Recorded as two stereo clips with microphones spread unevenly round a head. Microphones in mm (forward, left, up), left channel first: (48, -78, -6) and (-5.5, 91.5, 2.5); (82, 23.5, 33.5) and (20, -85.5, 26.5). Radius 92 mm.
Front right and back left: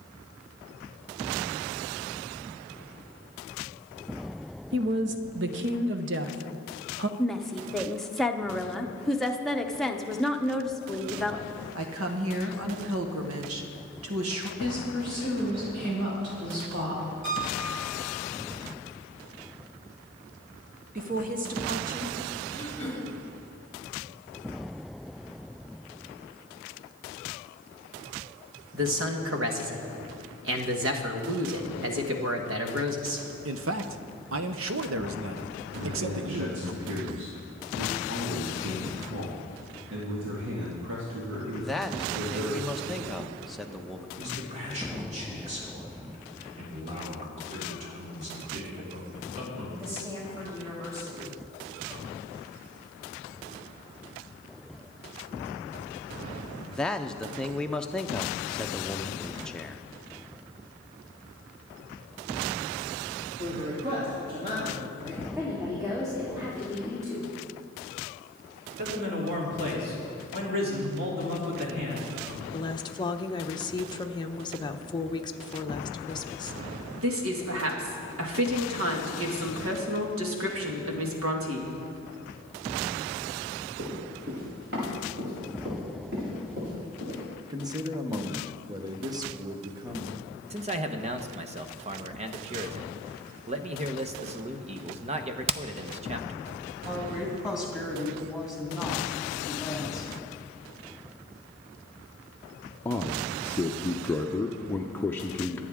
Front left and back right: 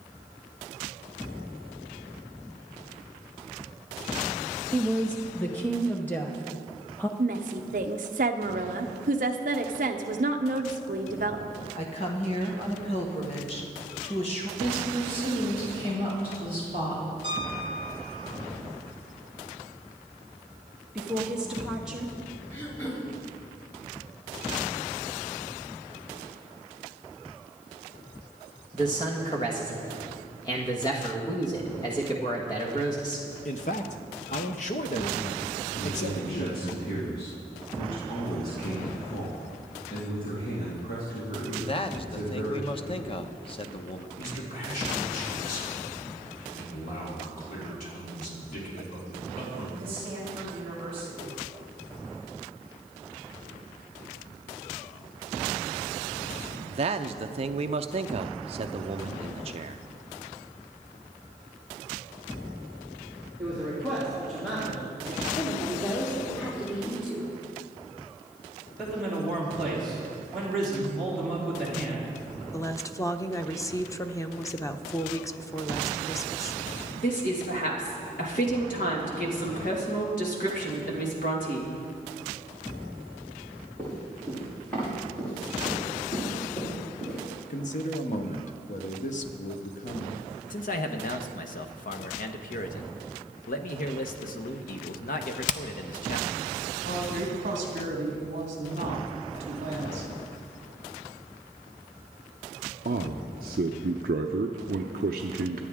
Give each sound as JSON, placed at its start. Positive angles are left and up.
{"t": 4.7, "sound": "a woman speaking", "azimuth_deg": 140, "distance_m": 0.8}
{"t": 7.2, "sound": "a woman speaking", "azimuth_deg": -160, "distance_m": 0.7}
{"t": 11.8, "sound": "a woman speaking", "azimuth_deg": 115, "distance_m": 1.5}
{"t": 14.6, "sound": "a woman speaking", "azimuth_deg": 85, "distance_m": 5.5}
{"t": 17.2, "sound": "a piano", "azimuth_deg": 85, "distance_m": 5.5}
{"t": 20.9, "sound": "a woman speaking", "azimuth_deg": 155, "distance_m": 1.1}
{"t": 22.5, "sound": "throat clearing", "azimuth_deg": 5, "distance_m": 4.5}
{"t": 28.7, "sound": "a man speaking", "azimuth_deg": 130, "distance_m": 1.5}
{"t": 33.5, "sound": "a man speaking", "azimuth_deg": 100, "distance_m": 0.9}
{"t": 35.7, "sound": "a man speaking", "azimuth_deg": 90, "distance_m": 2.0}
{"t": 41.6, "sound": "a man speaking", "azimuth_deg": 20, "distance_m": 0.9}
{"t": 44.2, "sound": "a man speaking", "azimuth_deg": 55, "distance_m": 3.5}
{"t": 49.8, "sound": "a woman speaking", "azimuth_deg": 180, "distance_m": 5.5}
{"t": 56.7, "sound": "a man speaking", "azimuth_deg": -155, "distance_m": 0.6}
{"t": 63.4, "sound": "a man speaking", "azimuth_deg": 155, "distance_m": 3.0}
{"t": 65.3, "sound": "a woman speaking", "azimuth_deg": 35, "distance_m": 3.5}
{"t": 68.8, "sound": "a man speaking", "azimuth_deg": 150, "distance_m": 3.0}
{"t": 72.5, "sound": "a woman speaking", "azimuth_deg": -5, "distance_m": 1.0}
{"t": 77.0, "sound": "a woman speaking", "azimuth_deg": 100, "distance_m": 2.0}
{"t": 83.8, "sound": "running footsteps", "azimuth_deg": 140, "distance_m": 5.5}
{"t": 87.5, "sound": "a man speaking", "azimuth_deg": 35, "distance_m": 1.0}
{"t": 90.5, "sound": "a man speaking", "azimuth_deg": 55, "distance_m": 1.0}
{"t": 95.5, "sound": "hammering", "azimuth_deg": 50, "distance_m": 0.5}
{"t": 96.8, "sound": "a woman speaking", "azimuth_deg": -165, "distance_m": 2.5}
{"t": 102.8, "sound": "a man speaking", "azimuth_deg": -155, "distance_m": 0.5}